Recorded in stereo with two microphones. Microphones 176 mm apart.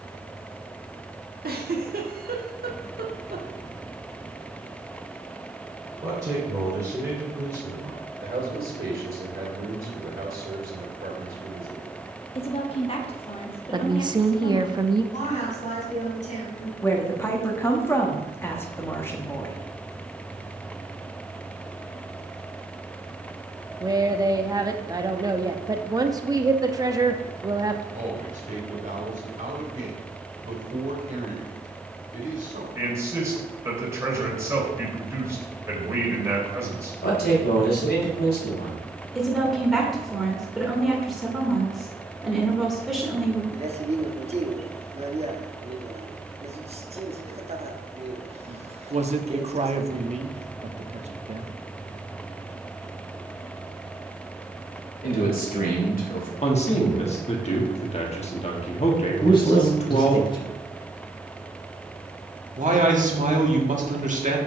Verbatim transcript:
What take notice and it consider. The housing is spacious and had rooms for the house serfs and apartments for the children. It's about came back to Florence, but Let me soon hear from you. Our house lies beyond the town. Where did the piper come from? Asked the Martian boy. Where they have it, I don't know yet. But once we hit the treasure, we'll have... Always take the bowels out of game before carrying it. It is so. Insist that the treasure itself be produced and weighed in their presence. But take notice of it, Mister One. Isabel came back to Florence, but only after several months, an interval sufficiently... Was it a cry of relief at the touch of death? Into it streamed, or on seeing this, the Duke, the Duchess, and Don Quixote whistling twelve. Why I smile, you must understand.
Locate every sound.
1.4 s a giggle: 60° right (ahead or behind), 1.3 m
6.0 s a man speaking: 20° right (ahead or behind), 2 m
8.2 s a man speaking: 55° right (ahead or behind), 1.9 m
12.3 s a woman speaking: 35° left (ahead or behind), 1.2 m
13.7 s a woman speaking: 25° right (ahead or behind), 0.6 m
15.1 s a woman speaking: 45° left (ahead or behind), 4 m
16.8 s a woman speaking: 15° left (ahead or behind), 1.2 m
23.8 s a woman speaking: 20° right (ahead or behind), 0.6 m
27.9 s a man speaking: 45° right (ahead or behind), 3 m
32.8 s a man speaking: 15° right (ahead or behind), 3.5 m
37.0 s a man speaking: 65° left (ahead or behind), 3 m
39.1 s a woman speaking: 5° right (ahead or behind), 1.7 m
43.5 s a man speaking: 35° right (ahead or behind), 1.1 m
48.9 s a man speaking: 40° right (ahead or behind), 0.8 m
55.0 s a man speaking: 55° left (ahead or behind), 2.5 m
56.4 s a man speaking: 40° left (ahead or behind), 1.2 m
59.2 s a man speaking: 30° left (ahead or behind), 2.5 m
62.6 s a man speaking: 45° right (ahead or behind), 1.5 m